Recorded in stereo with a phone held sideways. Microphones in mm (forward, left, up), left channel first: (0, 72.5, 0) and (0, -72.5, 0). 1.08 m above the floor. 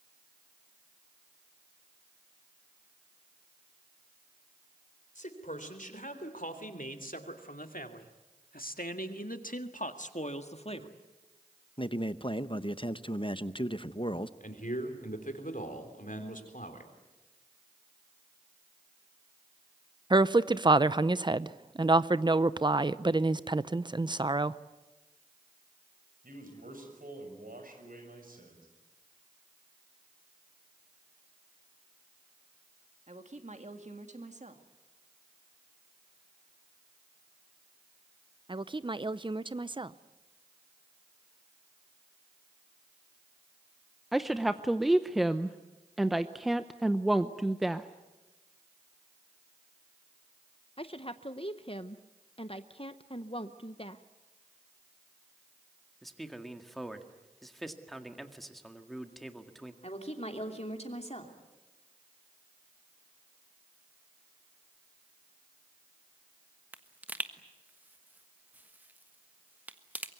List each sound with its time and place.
5.2 s a man speaking: 60° left (ahead or behind), 3.5 m; by 10.9 s 40° left (ahead or behind), 1.6 m
11.8 s a man speaking: 35° left (ahead or behind), 0.8 m
14.4 s a man speaking: 70° left (ahead or behind), 4 m
20.1 s a woman speaking: 30° right (ahead or behind), 0.6 m
26.2 s a man speaking: 80° right, 6 m
33.1 s a woman speaking: 55° right (ahead or behind), 2 m
38.5 s a woman speaking: 35° right (ahead or behind), 0.6 m
44.1 s a woman speaking: centre (ahead or behind), 0.7 m
50.8 s a woman speaking: 40° left (ahead or behind), 0.7 m
56.0 s a man speaking: centre (ahead or behind), 1.8 m
59.8 s a woman speaking: 45° left (ahead or behind), 3 m
66.7 s a pop: 10° right (ahead or behind), 1.4 m